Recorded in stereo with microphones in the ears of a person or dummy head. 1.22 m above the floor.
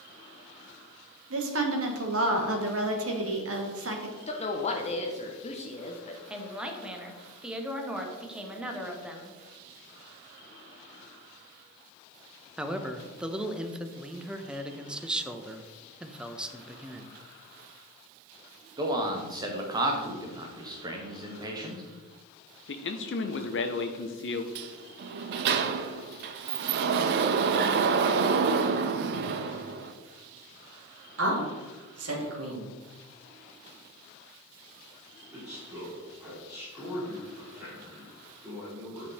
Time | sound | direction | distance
1.3 | a woman speaking | 70° right (ahead or behind) | 1.2 m
4.3 | a woman speaking | 35° left (ahead or behind) | 1.0 m
6.3 | a woman speaking | 5° right (ahead or behind) | 1.1 m
12.6 | a man speaking | 5° right (ahead or behind) | 0.8 m
18.8 | a man speaking | 20° right (ahead or behind) | 1.5 m
22.7 | a man speaking | 55° left (ahead or behind) | 0.8 m
24.6 | a sliding door | 60° right (ahead or behind) | 0.5 m
31.2 | a woman speaking | 75° right (ahead or behind) | 2.5 m
35.3 | a man speaking | 10° right (ahead or behind) | 3.5 m